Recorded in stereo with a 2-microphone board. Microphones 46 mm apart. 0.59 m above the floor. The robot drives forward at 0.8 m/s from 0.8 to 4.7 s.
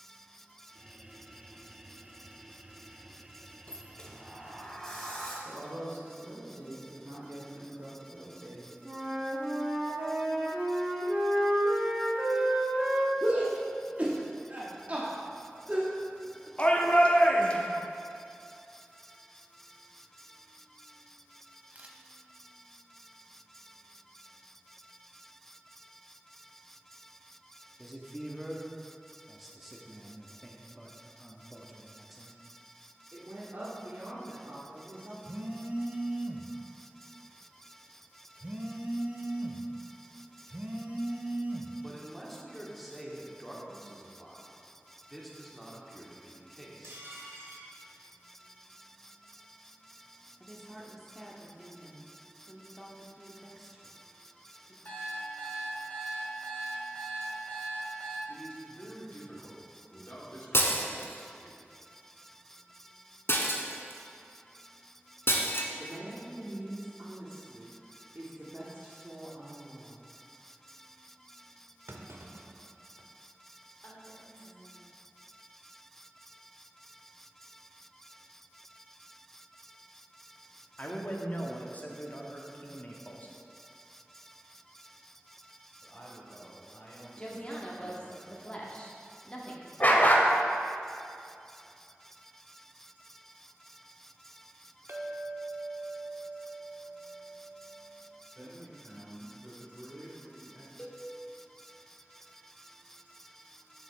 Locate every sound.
3.7 s a sliding door: 30° left (ahead or behind), 0.6 m; by 5.3 s 10° left (ahead or behind), 1.3 m
5.5 s a man speaking: 65° right (ahead or behind), 2 m
8.8 s a flute: 25° right (ahead or behind), 1.1 m
13.2 s a shout: 30° right (ahead or behind), 0.9 m
16.6 s a shout: 30° left (ahead or behind), 0.7 m
21.7 s a camera shutter: 30° right (ahead or behind), 0.7 m
27.8 s a man speaking: centre (ahead or behind), 0.7 m
33.1 s a woman speaking: 50° right (ahead or behind), 1.2 m
35.2 s a phone buzzing: 35° right (ahead or behind), 0.7 m
41.8 s a man speaking: centre (ahead or behind), 1.2 m
46.8 s dishes clattering: 75° right (ahead or behind), 1.5 m
50.4 s a woman speaking: centre (ahead or behind), 1.0 m
54.9 s an alarm clock: 30° left (ahead or behind), 1.6 m
58.3 s a man speaking: 45° left (ahead or behind), 1.4 m
60.5 s breaking glass: 65° left (ahead or behind), 0.8 m
65.8 s a woman speaking: 50° right (ahead or behind), 1.1 m
71.9 s a clunk: 65° right (ahead or behind), 0.7 m
73.8 s a woman speaking: 45° left (ahead or behind), 1.7 m
80.8 s a man speaking: 40° left (ahead or behind), 0.8 m
85.8 s a man speaking: 45° left (ahead or behind), 2.5 m
87.2 s a woman speaking: 25° left (ahead or behind), 0.8 m
89.8 s a dog barking: 40° left (ahead or behind), 0.7 m
94.9 s a clink: 65° right (ahead or behind), 0.7 m
98.3 s a man speaking: 45° right (ahead or behind), 2 m
100.8 s a cowbell: 15° left (ahead or behind), 0.9 m